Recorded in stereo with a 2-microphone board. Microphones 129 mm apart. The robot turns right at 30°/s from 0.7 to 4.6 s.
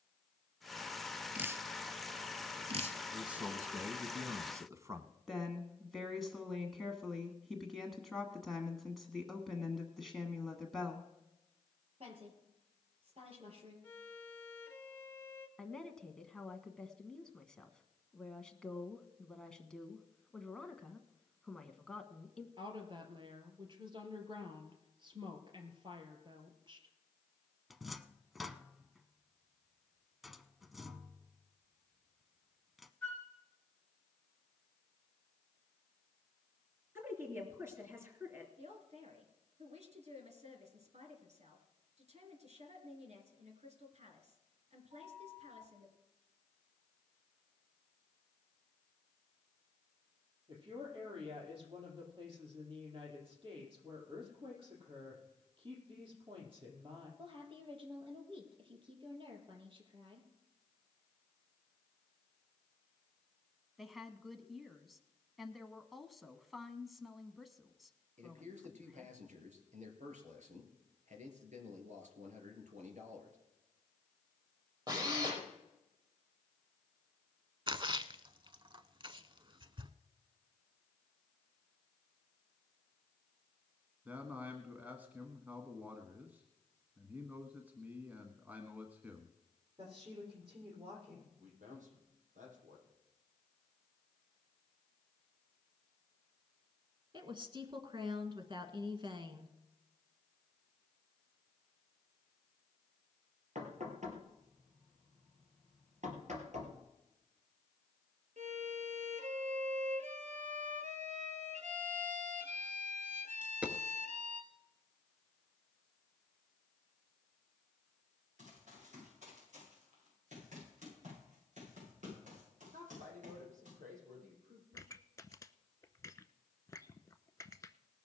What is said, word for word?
He scrolled slowly with the onyx at the front. Then, very slowly and carefully, he began to drop the diamonds into the open end of the chamois leather bell. Twenty. Spanish mushroom. I meditated how I could best amuse myself, where I should go, and what I should do, when Veronica, whom I had forgotten, im- Out of that lair, which was underground, smoke and fire belched. Somebody gave me a push that has hurt it. The old fairy, who wished to do him a service in spite of himself, determined to shut up Mignonette in a crystal palace, and placed this palace in the... If your area is one of the places in the United States where earthquakes occur, keep these points in mind. We'll have the original in a week if you keep your nerve, Bunny, she cried. They had good ears, and there were also fine-smelling bristles. It appears the two passengers, in their first lesson, had incidentally lost one hundred twenty dollars. Then I am to ask him how the water is, and he knows it's me, and I know it's him. Bathsheba continued walking. We bounced him, that's what. It was steeple-crowned without any vane. Stop fighting over some praiseworthy improvement.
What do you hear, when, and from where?
1.4 s dripping: 15° right (ahead or behind), 0.6 m; by 3.0 s 60° right (ahead or behind), 0.6 m
3.1 s a man speaking: 10° right (ahead or behind), 1.1 m; by 5.1 s 25° right (ahead or behind), 1.1 m
5.3 s a woman speaking: centre (ahead or behind), 1.2 m
12.0 s a woman speaking: 45° right (ahead or behind), 4.5 m
13.8 s a violin: 20° left (ahead or behind), 0.9 m
15.6 s a woman speaking: 5° left (ahead or behind), 1.3 m
22.6 s a woman speaking: 35° right (ahead or behind), 3 m
27.7 s a cupboard door: centre (ahead or behind), 0.6 m
33.0 s a flute: 10° left (ahead or behind), 2.5 m
37.0 s a woman speaking: 20° right (ahead or behind), 3 m
38.6 s a man speaking: 55° right (ahead or behind), 3 m
44.9 s a flute: 70° right (ahead or behind), 4 m
50.5 s a woman speaking: 40° right (ahead or behind), 5 m
57.2 s a woman speaking: 40° right (ahead or behind), 3.5 m
63.8 s a woman speaking: centre (ahead or behind), 1.1 m
68.2 s a man speaking: 65° right (ahead or behind), 3.5 m
74.9 s a drill: 30° right (ahead or behind), 5 m
77.7 s a splash: 40° right (ahead or behind), 0.6 m
84.0 s a man speaking: 15° right (ahead or behind), 1.3 m
89.8 s a woman speaking: 45° right (ahead or behind), 6.5 m
91.4 s a man speaking: 75° right (ahead or behind), 7 m
97.1 s a woman speaking: 40° right (ahead or behind), 1.5 m
103.5 s knocking: 65° right (ahead or behind), 3 m
108.4 s a violin: 70° right (ahead or behind), 1.4 m
113.4 s a dropped coin: 10° right (ahead or behind), 1.0 m
118.4 s running footsteps: 65° right (ahead or behind), 9 m; by 123.7 s 70° right (ahead or behind), 13 m
122.7 s a woman speaking: 75° right (ahead or behind), 6 m
124.7 s a pop: 25° left (ahead or behind), 0.6 m